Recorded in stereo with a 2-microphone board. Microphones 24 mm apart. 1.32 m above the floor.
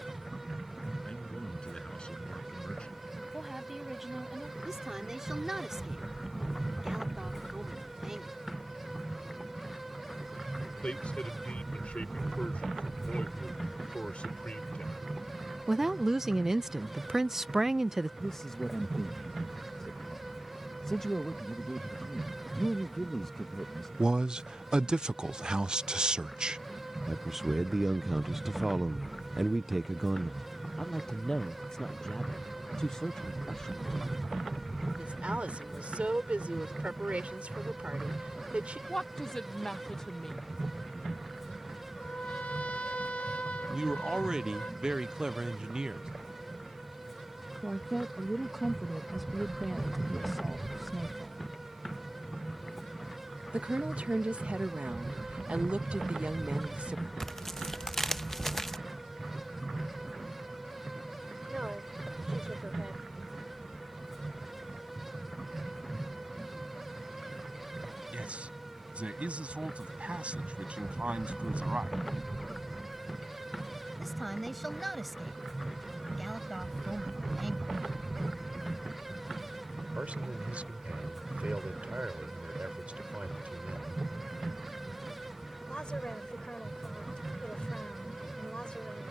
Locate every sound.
1.1 s a man speaking: 50° left (ahead or behind); by 3.2 s 55° left (ahead or behind)
3.3 s a woman speaking: 10° right (ahead or behind)
4.7 s a woman speaking: 20° right (ahead or behind)
10.8 s a man speaking: 75° left (ahead or behind)
15.7 s a woman speaking: 20° right (ahead or behind)
18.2 s a man speaking: 20° left (ahead or behind)
24.0 s a man speaking: 40° right (ahead or behind)
27.1 s a man speaking: 15° right (ahead or behind)
30.8 s a man speaking: 30° left (ahead or behind)
35.0 s a woman speaking: 80° right
38.9 s a woman speaking: 20° left (ahead or behind)
42.0 s a trumpet: 85° left
43.7 s a man speaking: 35° right (ahead or behind)
47.6 s a woman speaking: 5° right (ahead or behind)
53.5 s a woman speaking: 70° right (ahead or behind)
57.2 s tearing paper: 15° left (ahead or behind)
61.5 s a woman speaking: 40° right (ahead or behind)
68.1 s a man speaking: 75° right (ahead or behind)
74.0 s a woman speaking: 5° left (ahead or behind)
80.0 s a man speaking: 80° right
85.7 s a woman speaking: 50° left (ahead or behind)